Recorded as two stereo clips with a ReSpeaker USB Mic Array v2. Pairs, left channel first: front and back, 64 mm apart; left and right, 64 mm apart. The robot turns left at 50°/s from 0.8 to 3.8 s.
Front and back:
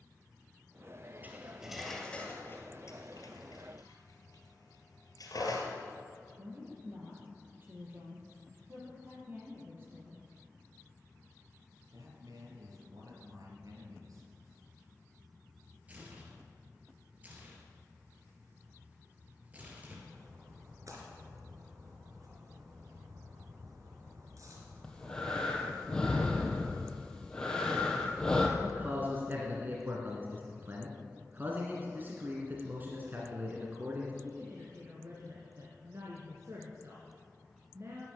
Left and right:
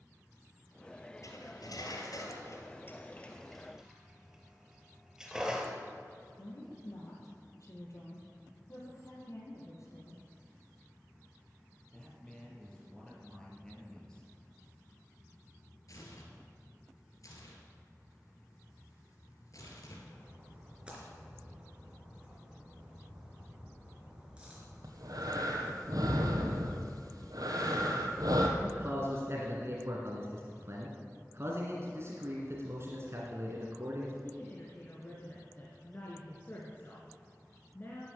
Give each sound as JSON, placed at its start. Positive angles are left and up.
{"t": 1.2, "sound": "cutlery clinking", "azimuth_deg": 120, "distance_m": 2.5}
{"t": 6.4, "sound": "a woman speaking", "azimuth_deg": 125, "distance_m": 5.5}
{"t": 11.9, "sound": "a man speaking", "azimuth_deg": 170, "distance_m": 4.5}
{"t": 15.9, "sound": "tearing paper", "azimuth_deg": 115, "distance_m": 3.0}
{"t": 20.1, "sound": "a splash", "azimuth_deg": -160, "distance_m": 3.5}
{"t": 24.8, "sound": "breathing", "azimuth_deg": -80, "distance_m": 1.8}
{"t": 28.6, "sound": "a man speaking", "azimuth_deg": -125, "distance_m": 2.0}
{"t": 34.2, "sound": "a woman speaking", "azimuth_deg": 145, "distance_m": 2.5}